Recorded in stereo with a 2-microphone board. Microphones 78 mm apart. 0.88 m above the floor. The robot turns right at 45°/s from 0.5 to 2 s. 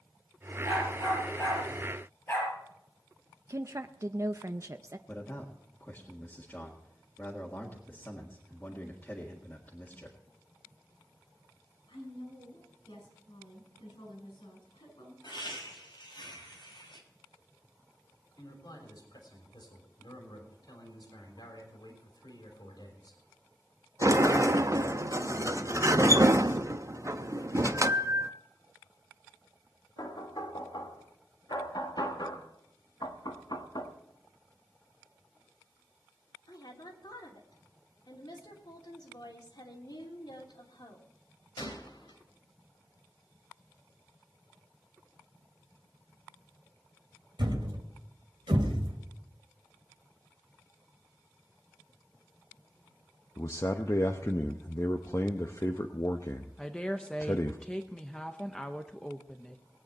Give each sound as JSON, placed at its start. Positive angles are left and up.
{"t": 0.7, "sound": "a dog barking", "side_deg": 85, "distance_m": 5.5}
{"t": 3.5, "sound": "a woman speaking", "side_deg": -40, "distance_m": 0.5}
{"t": 5.1, "sound": "a man speaking", "side_deg": 25, "distance_m": 1.8}
{"t": 11.9, "sound": "a woman speaking", "side_deg": 80, "distance_m": 8.5}
{"t": 15.2, "sound": "laughter", "side_deg": 70, "distance_m": 6.0}
{"t": 18.4, "sound": "a man speaking", "side_deg": 65, "distance_m": 3.5}
{"t": 24.0, "sound": "a sliding door", "side_deg": -40, "distance_m": 0.6}
{"t": 30.0, "sound": "knocking", "side_deg": 65, "distance_m": 1.4}
{"t": 36.5, "sound": "a woman speaking", "side_deg": 70, "distance_m": 3.0}
{"t": 41.6, "sound": "a gunshot", "side_deg": 75, "distance_m": 2.5}
{"t": 47.4, "sound": "a thud", "side_deg": -85, "distance_m": 2.0}
{"t": 53.4, "sound": "a man speaking", "side_deg": 40, "distance_m": 0.6}
{"t": 56.6, "sound": "a woman speaking", "side_deg": 10, "distance_m": 0.8}